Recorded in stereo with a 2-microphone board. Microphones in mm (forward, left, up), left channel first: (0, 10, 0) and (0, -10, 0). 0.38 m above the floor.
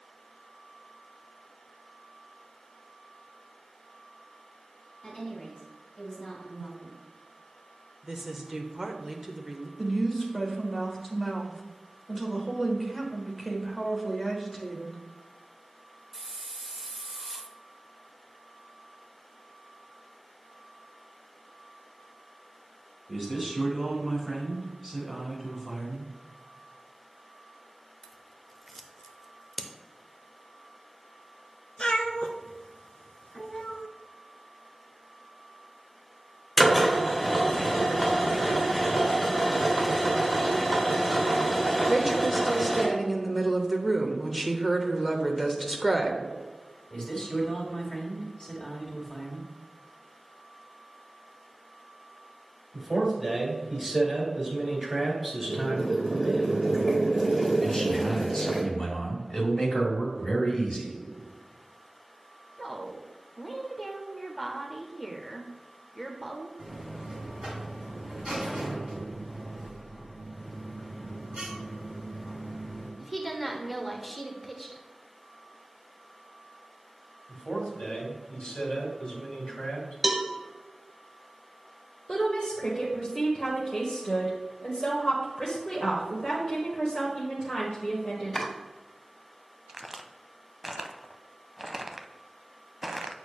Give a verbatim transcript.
At any rate, it was not unwelcome. This is due partly to the relief. The news spread from mouth to mouth until the whole encampment became powerfully agitated. "Is this your dog, my friend?" said I to a fireman. She heard her lover thus described. "Is this your dog, my friend?" said I to a fireman. The fourth day, he set up as many traps as time would permit. "If she has," he went on, "it'll make our work very easy." "So, lay down your body here. You're both..." If he'd done that in real life, she'd have pitched him. The fourth day, he set up as many traps. Little Miss Cricket perceived how the case stood, and so hopped briskly off without giving herself even time to be offended.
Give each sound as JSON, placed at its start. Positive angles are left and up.
{"t": 5.0, "sound": "a woman speaking", "side_deg": 25, "distance_m": 3.5}
{"t": 8.0, "sound": "a woman speaking", "side_deg": -25, "distance_m": 0.8}
{"t": 9.8, "sound": "a woman speaking", "side_deg": 5, "distance_m": 1.4}
{"t": 16.1, "sound": "a hiss", "side_deg": -25, "distance_m": 0.5}
{"t": 23.1, "sound": "a man speaking", "side_deg": -10, "distance_m": 3.5}
{"t": 28.0, "sound": "scissors", "side_deg": -5, "distance_m": 0.6}
{"t": 31.8, "sound": "a cat meowing", "side_deg": 60, "distance_m": 0.8}
{"t": 36.6, "sound": "a drill", "side_deg": 5, "distance_m": 1.9}
{"t": 41.9, "sound": "a woman speaking", "side_deg": -5, "distance_m": 1.0}
{"t": 46.9, "sound": "a man speaking", "side_deg": 25, "distance_m": 2.0}
{"t": 52.7, "sound": "a man speaking", "side_deg": -15, "distance_m": 3.0}
{"t": 55.5, "sound": "boiling", "side_deg": -10, "distance_m": 2.5}
{"t": 57.6, "sound": "a man speaking", "side_deg": 45, "distance_m": 3.0}
{"t": 62.6, "sound": "a woman speaking", "side_deg": 15, "distance_m": 0.8}
{"t": 66.6, "sound": "a buzzer", "side_deg": -60, "distance_m": 3.5}
{"t": 73.0, "sound": "a woman speaking", "side_deg": 10, "distance_m": 1.0}
{"t": 77.3, "sound": "a man speaking", "side_deg": 60, "distance_m": 2.0}
{"t": 80.0, "sound": "a cowbell", "side_deg": -10, "distance_m": 0.9}
{"t": 82.1, "sound": "a woman speaking", "side_deg": 45, "distance_m": 1.2}
{"t": 88.3, "sound": "chopping", "side_deg": 25, "distance_m": 2.0}
{"t": 89.7, "sound": "a crack", "side_deg": -15, "distance_m": 0.5}